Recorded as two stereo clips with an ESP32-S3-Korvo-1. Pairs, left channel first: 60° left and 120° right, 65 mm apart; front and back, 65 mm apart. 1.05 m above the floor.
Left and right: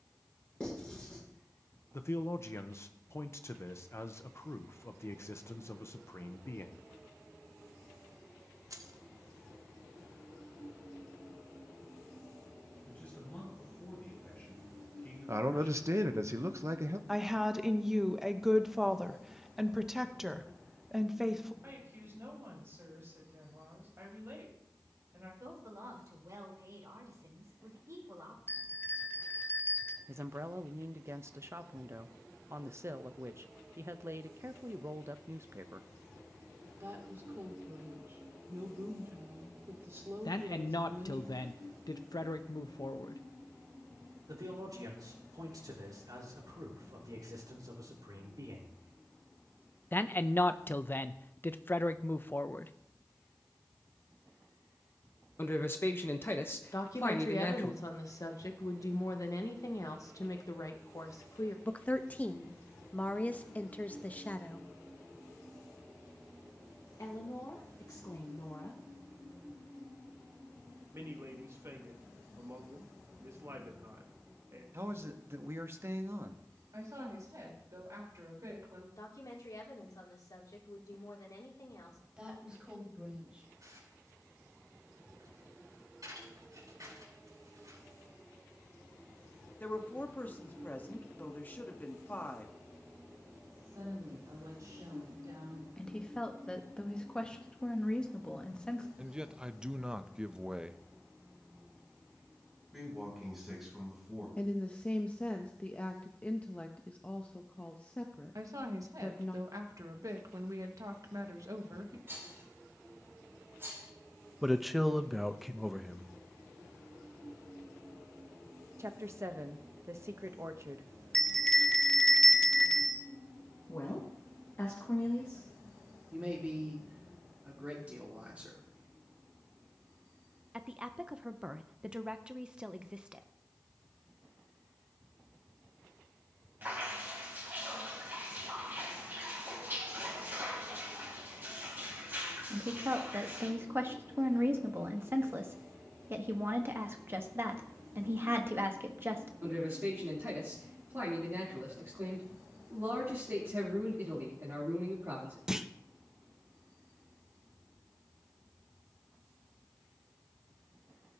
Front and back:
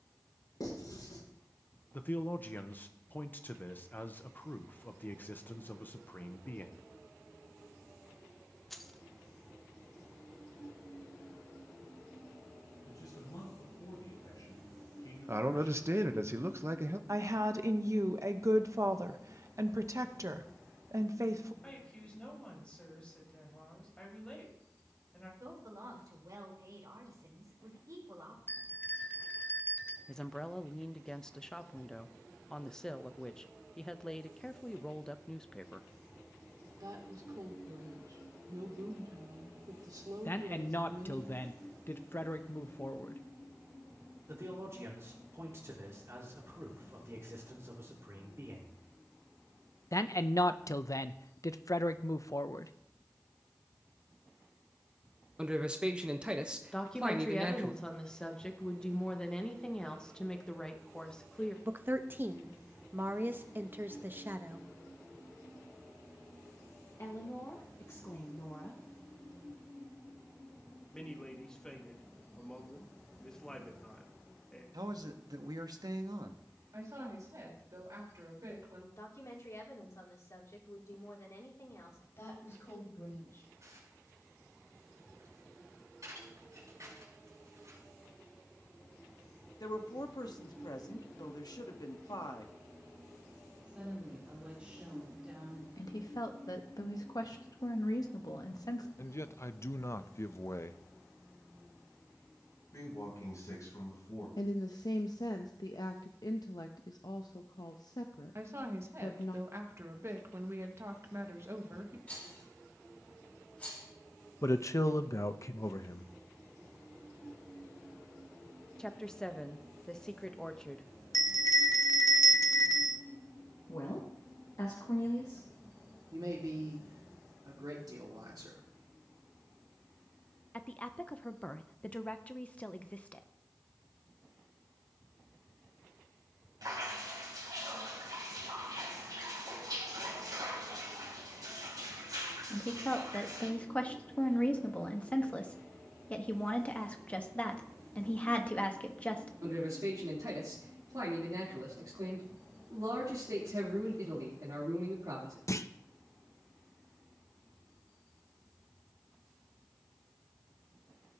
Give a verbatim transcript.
The theologians point to this as a proof of the existence of a supreme being. Just a month before the invasion, I don't understand it, as he looks like a help. I had in you a good father and protector and faithful. I accuse no one, sir, said Danglars. I relate, and I both belong to well-paid artisans with equal op. His umbrella leaned against a shop window, on the sill of which he had laid a carefully rolled-up newspaper. That was Coldbridge. No boomtown, but the slow. Then and not till then did Frederick move forward. The theologians point to this as a proof of the existence of a supreme being. Then and not till then did Frederick move forward. Under Vespasian and Titus, documentary evidence on this subject would do more than anything else to make the right course clear. Book thirteen. Marius enters the shadow. Eleanor, exclaimed Nora. Many ladies fainted. Among them, Miss Liebenheim. How is it that we are staying on? I saw his head, though after a bit when... Documentary evidence on this subject would do more than anything else. That was Coldbridge. There were four persons present, though there should have been five. Suddenly, a light shone down. And he felt that, though his questions were unreasonable and senseless... And yet I do not give way. Walking sticks from before. And in the same sense, the act of intellect is also called separate. I saw his head, not... though after a bit, when we had talked matters over. But a chill of doubt came over him. Chapter seven. The Secret Orchard. Well? Asked Cornelius. You may be a great deal wiser. At the epoch of her birth, the directory still existed. And he felt that these questions were unreasonable and senseless, yet he wanted to ask just that, and he had to ask it just... Under Vespasian and Titus, Pliny the naturalist exclaimed, large estates have ruined Italy and are ruining the provinces.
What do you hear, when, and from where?
0.6 s writing: 20° right, 8.5 m
1.9 s a man speaking: 45° left, 0.9 m
8.7 s keys jangling: 85° right, 1.0 m
12.8 s a man speaking: 10° right, 6.5 m
15.3 s a man speaking: 145° right, 0.8 m
17.1 s a woman speaking: 155° left, 0.9 m
21.6 s a woman speaking: 70° right, 5 m
25.4 s a woman speaking: 155° right, 4 m
28.5 s a bell: 30° left, 0.9 m
30.1 s a woman speaking: 80° right, 0.7 m
36.8 s a woman speaking: 170° right, 3 m
40.2 s a man speaking: 55° left, 0.6 m
44.3 s a man speaking: 135° right, 4.5 m
49.9 s a man speaking: 10° left, 0.6 m
55.4 s a man speaking: 110° left, 0.9 m
56.7 s a woman speaking: 80° left, 1.4 m
61.6 s a woman speaking: 125° left, 1.0 m
67.0 s a woman speaking: 35° left, 1.5 m
70.9 s a man speaking: 80° right, 1.9 m
74.7 s a man speaking: 170° right, 1.2 m
76.7 s a woman speaking: 150° right, 4 m
79.0 s a woman speaking: 40° left, 3 m
82.2 s a woman speaking: 45° right, 6 m
83.6 s dishes clattering: 145° right, 5.5 m
89.6 s a woman speaking: straight ahead, 1.3 m
93.7 s a woman speaking: 105° right, 3.5 m
95.8 s a woman speaking: 15° right, 1.1 m
99.0 s a man speaking: 45° right, 0.5 m
102.7 s a man speaking: 35° right, 8.5 m
104.4 s a woman speaking: 10° right, 0.7 m
108.3 s a woman speaking: 140° right, 1.6 m
112.1 s a rattle: 70° right, 6 m
114.4 s a man speaking: 30° right, 0.7 m
118.8 s a woman speaking: 80° right, 0.9 m
121.1 s a bell: 20° right, 0.7 m
123.7 s a woman speaking: 10° left, 1.7 m
126.1 s a man speaking: 170° left, 2 m
130.5 s a woman speaking: 55° right, 0.6 m
136.6 s dripping: straight behind, 3.5 m
142.5 s a woman speaking: 70° right, 1.3 m
149.4 s a man speaking: 165° right, 3 m
155.5 s a clunk: 40° right, 0.6 m